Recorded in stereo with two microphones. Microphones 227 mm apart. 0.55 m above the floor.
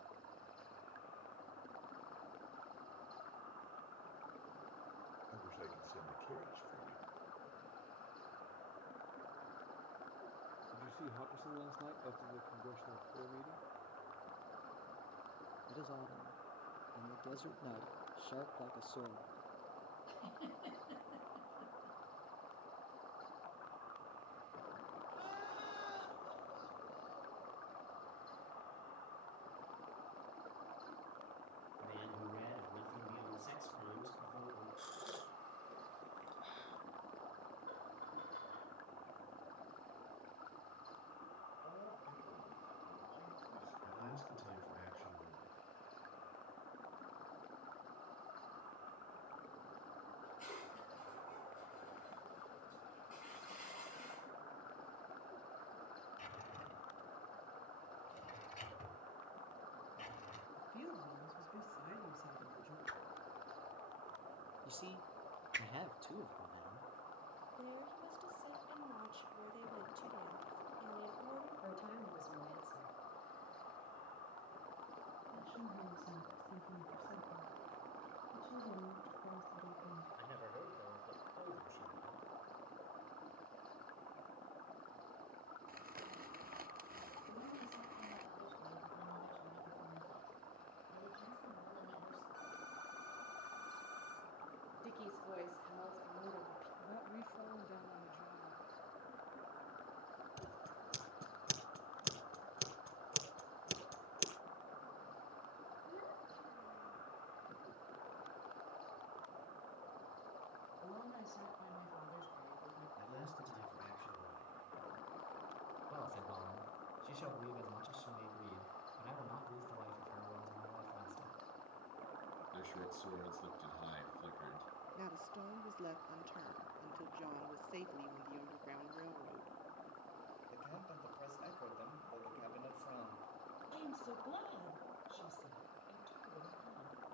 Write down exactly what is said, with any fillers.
I wish I could send a carriage for you. Did you see Hutcherson last night after the congressional prayer meeting? It is autumn, and the desert night, sharp like a sword. You see, I have two of them now. There he was to sit and watch where they went to dance, and in order for a time he was more handsome. I'm sure he was uh, thinking for something. The children looked across the big room. I never heard though of what clothing she wore. The woman was not from the college boy behind the child before my face. They cast them all in the other spot. Dickie's voice howls a motor about refalling down on the drive. Alone I sat by my father's grave with my... At last the time for action arrived. Well, said Balin, she shall grieve as much as she may grieve, but I will not lose the life of her who owns my life Vesta. Their short swords lifted high, flickered. Not a stone was left unturned until John was safely on the Underground Railroad. The camp and the press echoed them, though the cabinet frowned. I am so glad, she said, and took her in her hand.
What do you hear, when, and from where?
5.3 s a man speaking: 10° left (ahead or behind), 1.9 m
10.7 s a man speaking: 10° right (ahead or behind), 0.9 m
15.7 s a man speaking: 25° left (ahead or behind), 0.7 m
20.1 s a giggle: 20° left (ahead or behind), 6 m
25.1 s crying: 20° right (ahead or behind), 6.5 m
31.8 s a man speaking: 35° left (ahead or behind), 9.5 m
34.8 s a gasp: 5° right (ahead or behind), 4.5 m
37.7 s laughter: 40° right (ahead or behind), 5 m
41.6 s a man speaking: 60° left (ahead or behind), 9.5 m
43.8 s a man speaking: 80° left, 8 m
50.2 s dishes clattering: 35° left (ahead or behind), 8 m
56.2 s a drawer: 35° left (ahead or behind), 2 m
60.6 s a woman speaking: 40° left (ahead or behind), 3 m
62.9 s a whoosh: 55° right (ahead or behind), 0.8 m
64.7 s a man speaking: 25° right (ahead or behind), 1.0 m
67.6 s a woman speaking: 20° right (ahead or behind), 2 m
71.6 s a woman speaking: 5° left (ahead or behind), 6.5 m
75.3 s a woman speaking: 70° left (ahead or behind), 2.5 m
80.2 s a man speaking: 15° right (ahead or behind), 2.5 m
85.7 s crumpling: 40° right (ahead or behind), 0.6 m
87.3 s a woman speaking: 80° left, 10 m
92.3 s a phone ringing: 80° left, 8 m
94.8 s a woman speaking: 10° left (ahead or behind), 7.5 m
96.8 s a woman speaking: 40° left (ahead or behind), 0.8 m
100.4 s scissors: 70° right (ahead or behind), 1.5 m
105.9 s a child speaking: 65° left (ahead or behind), 1.6 m
110.8 s a woman speaking: 15° left (ahead or behind), 5.5 m
113.0 s a man speaking: 55° left (ahead or behind), 7 m
115.9 s a man speaking: 5° left (ahead or behind), 4.5 m
122.5 s a man speaking: 65° left (ahead or behind), 3 m
125.0 s a woman speaking: 35° right (ahead or behind), 0.8 m
130.5 s a man speaking: 35° left (ahead or behind), 3 m
133.7 s a woman speaking: 30° left (ahead or behind), 3 m